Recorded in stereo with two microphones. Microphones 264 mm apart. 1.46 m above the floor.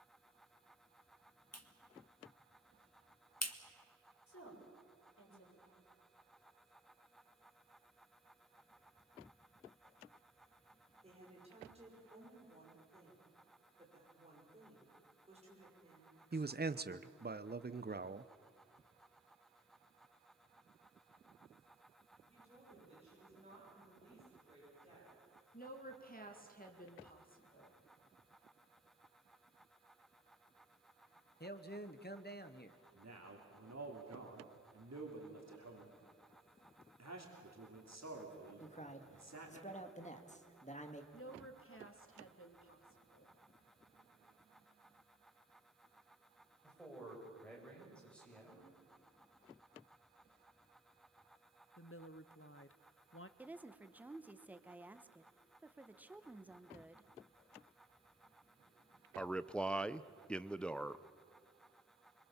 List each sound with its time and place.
1.5 s a clap: 70° left (ahead or behind), 1.3 m
4.3 s a woman speaking: 55° left (ahead or behind), 6.5 m
11.0 s a woman speaking: 25° right (ahead or behind), 6 m
16.3 s a man speaking: 35° right (ahead or behind), 0.8 m
22.3 s a woman speaking: 25° right (ahead or behind), 8 m
25.5 s a woman speaking: 35° left (ahead or behind), 2 m
31.4 s a man speaking: 40° left (ahead or behind), 1.0 m
32.9 s a man speaking: 85° right, 3 m
38.6 s a man speaking: 25° left (ahead or behind), 1.9 m
41.1 s a woman speaking: 55° left (ahead or behind), 2.5 m
46.6 s a man speaking: 5° left (ahead or behind), 6 m
51.8 s a woman speaking: 55° left (ahead or behind), 0.8 m
53.4 s a woman speaking: 5° right (ahead or behind), 1.1 m
59.2 s a man speaking: 5° left (ahead or behind), 0.6 m